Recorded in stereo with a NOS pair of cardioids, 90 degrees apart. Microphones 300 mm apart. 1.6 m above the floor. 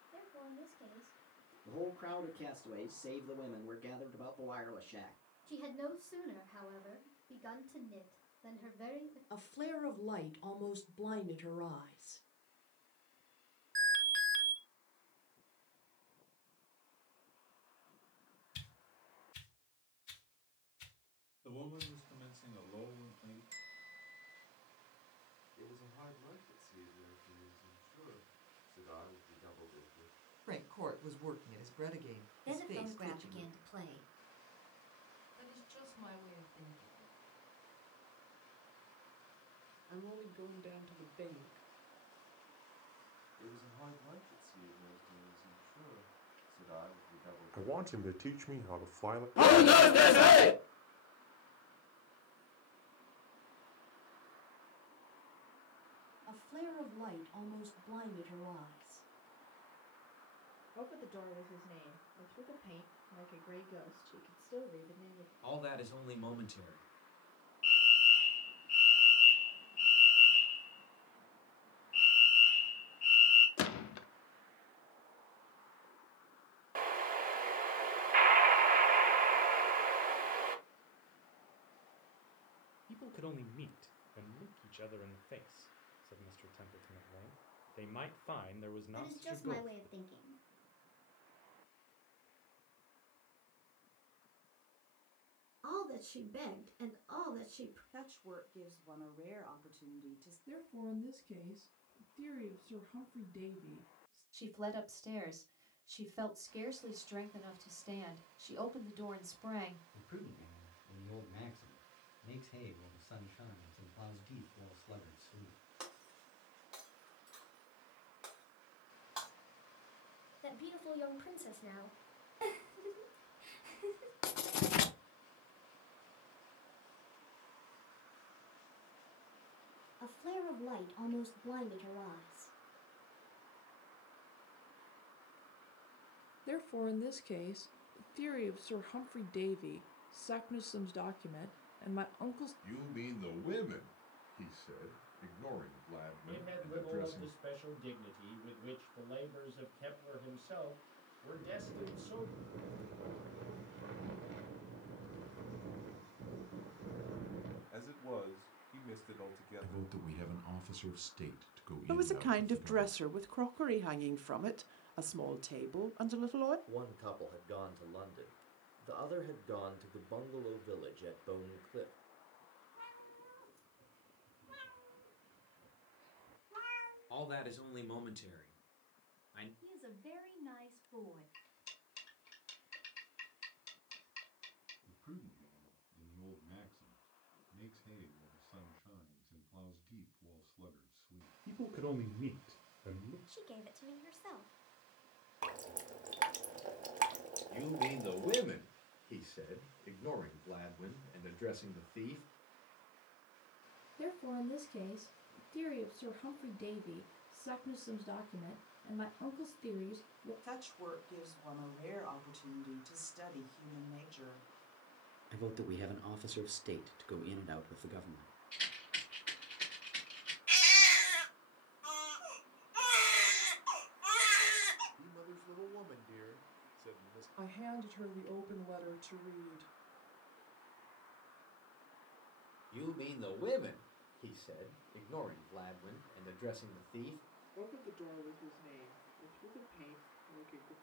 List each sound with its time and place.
0.1 s a woman speaking: 5° left, 2.5 m
1.6 s a man speaking: 5° left, 3 m
5.5 s a woman speaking: 5° left, 1.7 m
9.3 s a woman speaking: 35° left, 1.2 m
13.8 s an alarm: 40° right, 1.7 m
18.6 s a whoosh: 70° left, 1.1 m
21.4 s a man speaking: 25° left, 2.5 m
23.5 s a bell: 15° left, 3 m
25.6 s a man speaking: straight ahead, 2.5 m
30.5 s a woman speaking: 55° right, 1.2 m
32.5 s a woman speaking: 45° right, 1.2 m
35.4 s a woman speaking: 10° left, 4 m
39.9 s a woman speaking: 30° right, 1.1 m
43.4 s a man speaking: 15° right, 3 m
47.5 s a man speaking: 10° right, 0.8 m
49.4 s a shout: 55° left, 0.7 m
56.3 s a woman speaking: 20° right, 3 m
60.8 s a woman speaking: 25° left, 2.0 m
65.4 s a man speaking: 60° left, 1.4 m
67.6 s a fire alarm: 60° left, 1.5 m
73.6 s a gunshot: 65° left, 0.6 m
76.8 s an explosion: 25° right, 0.9 m
82.9 s a man speaking: 25° left, 0.9 m
89.0 s a woman speaking: 35° left, 1.9 m
95.6 s a woman speaking: 40° right, 1.9 m
97.9 s a woman speaking: 5° right, 1.0 m
100.5 s a woman speaking: 20° left, 3.5 m
104.3 s a woman speaking: 10° right, 1.5 m
109.9 s a man speaking: 55° left, 2 m
115.8 s breaking glass: 5° right, 2.5 m
120.4 s a woman speaking: 35° left, 1.3 m
122.4 s a giggle: 25° right, 1.9 m
124.2 s writing: 65° left, 0.7 m
130.0 s a woman speaking: 20° left, 2 m
136.5 s a woman speaking: 30° left, 0.7 m
142.6 s a man speaking: 35° left, 1.6 m
146.3 s a man speaking: 20° right, 2.5 m
151.3 s snoring: 35° right, 1.2 m
157.7 s a man speaking: 10° left, 1.4 m
159.6 s a man speaking: 60° right, 1.0 m
161.9 s a woman speaking: 50° right, 0.6 m
166.7 s a man speaking: 45° right, 0.9 m
172.8 s a cat meowing: 20° right, 3.5 m
177.1 s a man speaking: 40° left, 1.2 m
179.6 s a woman speaking: 5° left, 3 m
181.3 s cutlery clinking: 60° left, 2 m
184.9 s a man speaking: 20° right, 3.5 m
191.5 s a man speaking: 30° right, 0.9 m
193.3 s a woman speaking: straight ahead, 1.2 m
195.4 s dripping: 25° right, 0.6 m
197.5 s a man speaking: 30° left, 1.8 m
204.0 s a woman speaking: 30° left, 3 m
210.4 s a woman speaking: straight ahead, 2.5 m
215.3 s a man speaking: 40° right, 0.9 m
218.5 s a rattle: 5° left, 3.5 m
220.5 s a baby crying: 5° left, 2.5 m
225.0 s a man speaking: 35° right, 1.0 m
227.4 s a woman speaking: 30° right, 1.3 m
232.7 s a man speaking: 15° left, 1.4 m
237.6 s a woman speaking: 5° left, 3.5 m